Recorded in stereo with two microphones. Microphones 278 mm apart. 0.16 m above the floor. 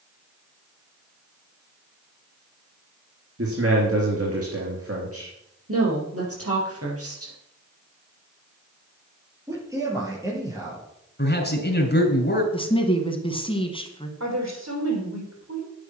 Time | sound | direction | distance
3.4 | a man speaking | 55° right (ahead or behind) | 3 m
5.7 | a woman speaking | 55° right (ahead or behind) | 4.5 m
9.5 | a man speaking | 10° right (ahead or behind) | 4.5 m
11.2 | a man speaking | 35° left (ahead or behind) | 2.5 m
12.5 | a woman speaking | 20° left (ahead or behind) | 1.7 m
14.2 | a woman speaking | 70° right (ahead or behind) | 5.5 m